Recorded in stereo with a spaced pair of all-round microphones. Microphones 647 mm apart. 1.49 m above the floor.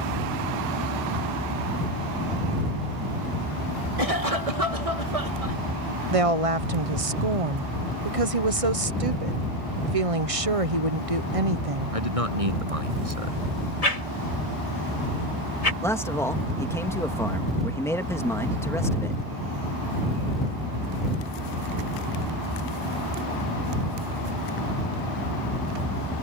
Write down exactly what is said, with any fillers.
They all laughed him to scorn because he was so stupid, feeling sure he wouldn't do anything. I did not need the money, he said. Last of all, he came to a farm where he made up his mind to rest a bit.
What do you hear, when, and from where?
4.0 s a cough: 55° right (ahead or behind)
6.1 s a woman speaking: 55° right (ahead or behind)
11.9 s a man speaking: 55° right (ahead or behind)
13.8 s a whoosh: 65° left (ahead or behind)
15.8 s a man speaking: 5° left (ahead or behind)